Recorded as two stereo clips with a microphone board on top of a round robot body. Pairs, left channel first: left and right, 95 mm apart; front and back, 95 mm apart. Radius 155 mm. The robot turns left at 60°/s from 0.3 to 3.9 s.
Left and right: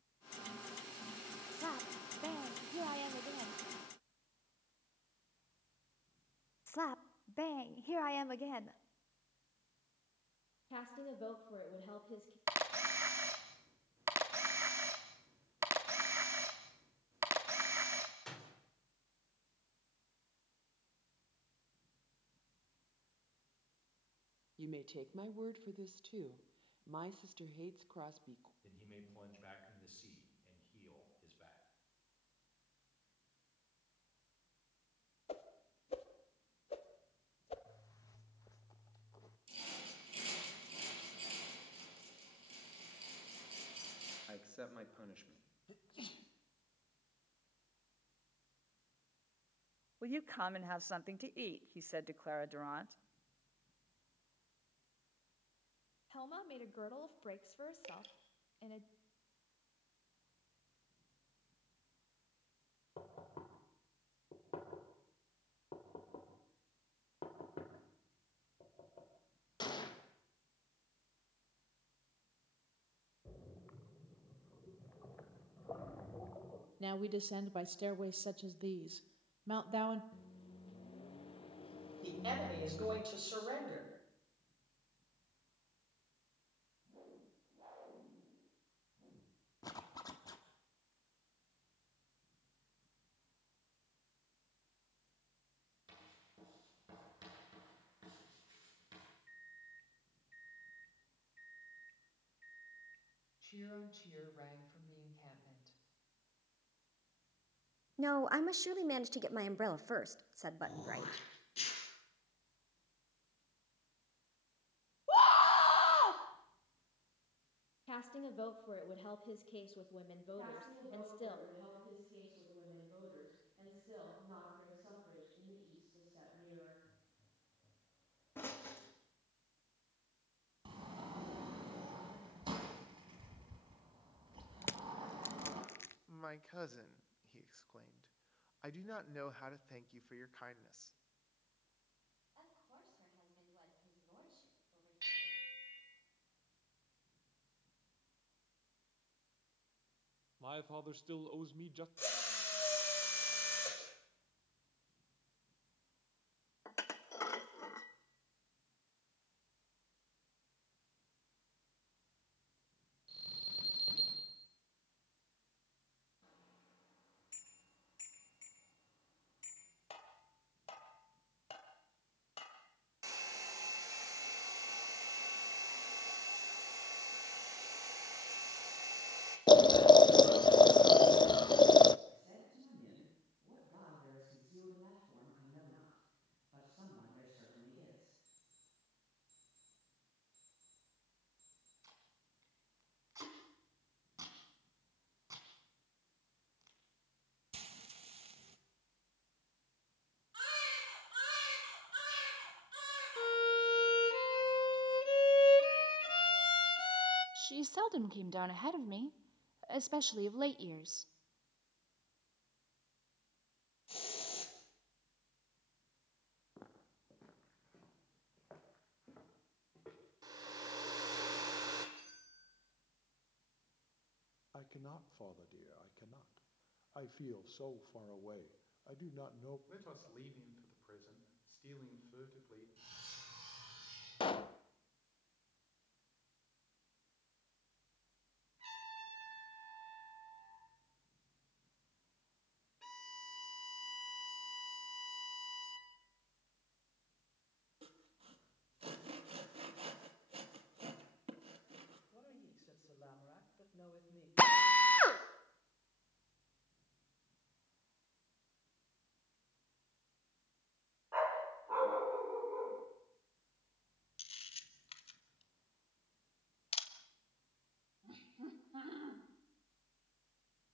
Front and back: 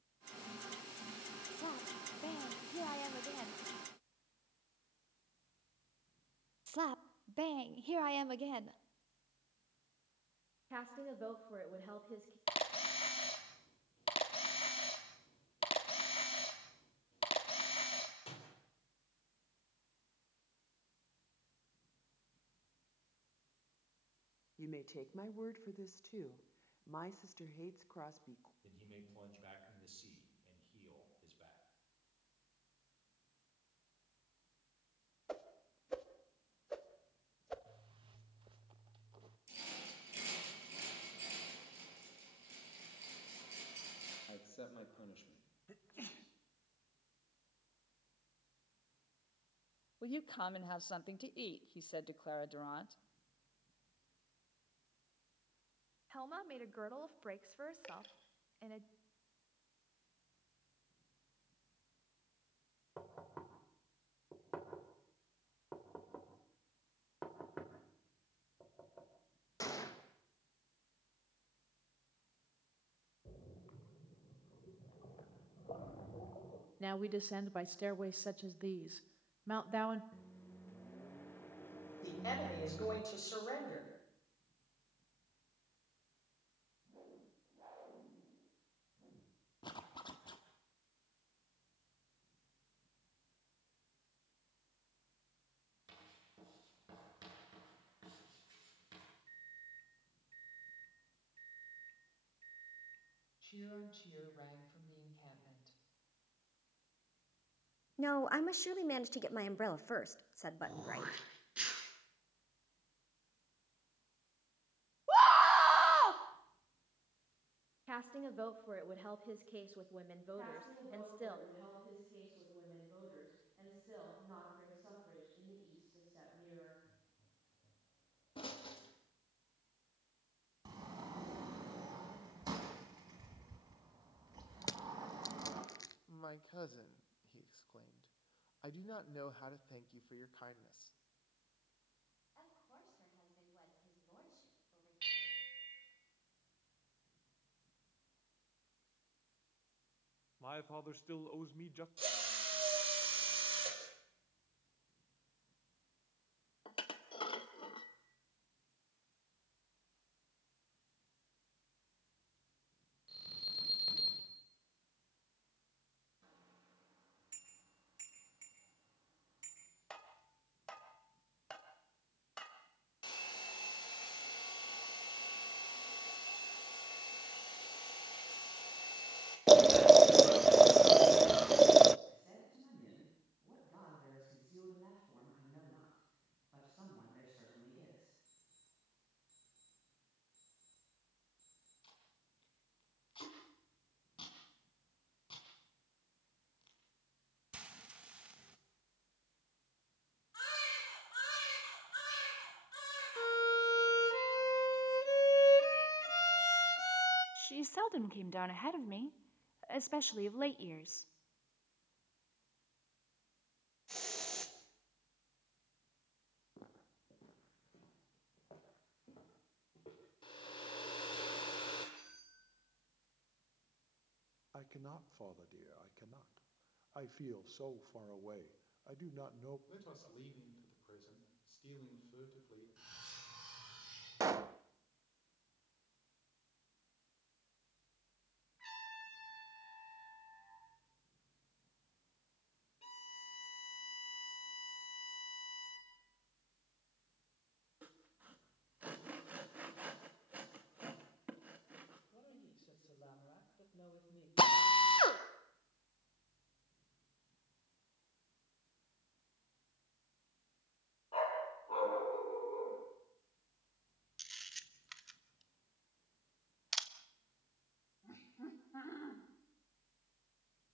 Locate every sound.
1.5 s a woman speaking: 30° left, 0.8 m; by 3.7 s 100° right, 0.8 m
6.7 s a woman speaking: 155° left, 0.5 m
10.7 s a woman speaking: 110° left, 2 m
12.5 s a camera shutter: 30° right, 0.7 m
18.3 s a door slam: 5° left, 3.5 m
24.6 s a woman speaking: 60° right, 0.9 m
28.6 s a man speaking: 165° left, 5 m
35.3 s a whoosh: 85° left, 1.1 m
37.7 s a zipper: 145° left, 0.8 m
39.5 s a rattle: 115° right, 8 m
44.3 s a man speaking: 10° right, 2 m
45.7 s a sneeze: 65° left, 1.9 m
50.0 s a woman speaking: 25° right, 0.6 m
56.1 s a woman speaking: 105° left, 1.1 m
57.8 s dripping: 80° right, 2 m
63.0 s knocking: 80° left, 3 m
69.6 s a gunshot: 50° left, 1.9 m
73.2 s a splash: 25° left, 2.0 m
76.8 s a woman speaking: 105° right, 1.0 m
80.1 s a microwave: 70° left, 0.7 m
82.0 s a man speaking: 55° right, 7 m
86.8 s a whoosh: 125° right, 5.5 m
89.6 s a zipper: 40° left, 1.5 m
95.9 s writing: 135° right, 9 m
99.3 s a microwave: 170° right, 1.5 m
103.4 s a woman speaking: 40° left, 5 m
108.0 s a woman speaking: 50° right, 0.9 m
110.6 s throat clearing: 100° left, 2.5 m
115.1 s a scream: 100° left, 1.3 m
117.9 s a woman speaking: 105° left, 1.6 m
120.4 s a woman speaking: 115° right, 10 m
126.9 s a pop: 25° left, 2.5 m
130.7 s a sliding door: 130° right, 2.5 m
134.6 s crushing: 35° left, 0.7 m
136.1 s a man speaking: 5° left, 0.9 m
142.3 s a woman speaking: 60° right, 9 m
145.0 s a bell: 145° right, 2.5 m
150.4 s a man speaking: 65° right, 0.8 m
152.0 s a drill: 155° left, 6.5 m
156.7 s dishes clattering: 30° left, 0.6 m
163.1 s an alarm: 100° right, 10 m
166.2 s a bicycle bell: 135° left, 7 m
169.9 s tapping: 80° left, 2.5 m
173.0 s a hair dryer: 40° right, 2.5 m
179.5 s boiling: 95° left, 0.6 m
182.1 s a man speaking: 105° right, 9.5 m
188.2 s an alarm clock: 100° right, 8 m
191.8 s tape being pulled: 35° right, 4 m
197.5 s frying: 100° right, 1.1 m
200.3 s a baby crying: 50° right, 9.5 m
203.2 s a violin: 55° left, 1.0 m
207.3 s a woman speaking: 65° right, 0.7 m
213.9 s a hiss: 85° left, 2.5 m
216.6 s footsteps: 15° left, 2.5 m; by 220.0 s 10° left, 5 m
220.2 s a hair dryer: 40° right, 1.1 m
222.0 s a bell: 100° right, 9 m
224.5 s a man speaking: 130° left, 1.2 m
229.7 s a man speaking: 20° left, 3.5 m
232.8 s cutlery clinking: 100° right, 9.5 m
234.2 s a pop: 125° left, 0.5 m
238.6 s a trumpet: 85° right, 8.5 m
242.8 s a violin: 5° left, 2.5 m
247.8 s sawing: 105° right, 1.6 m
252.1 s a man speaking: 25° left, 5.5 m
254.4 s a drill: 20° left, 1.2 m
261.1 s a dog barking: 25° right, 3.5 m
264.2 s a camera shutter: 90° left, 1.2 m
268.0 s laughter: 65° right, 3 m